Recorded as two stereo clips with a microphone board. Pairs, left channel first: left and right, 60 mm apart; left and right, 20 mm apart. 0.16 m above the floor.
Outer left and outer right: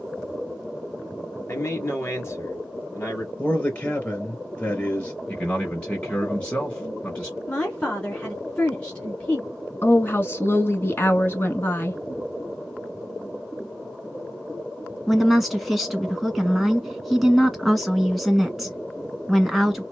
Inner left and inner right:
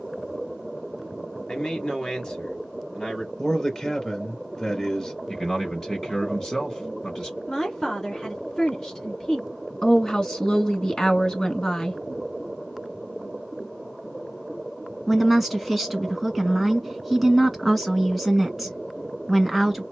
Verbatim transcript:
I made no answer, and I... Or of the cabin, that is... He cannot even take care of himself, not to... Sp- My father had it furnished in pink. Oh, how slowly the hours went by. When the master fished with hook and line, he did not also use a net. When out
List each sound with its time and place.
1.5 s a man speaking: 35° left (ahead or behind), 2.5 m
3.4 s a man speaking: 25° left (ahead or behind), 3 m
5.3 s a man speaking: 15° left (ahead or behind), 3 m
7.5 s a woman speaking: 15° left (ahead or behind), 1.8 m
9.8 s a woman speaking: 35° left (ahead or behind), 1.9 m
15.1 s a woman speaking: centre (ahead or behind), 1.9 m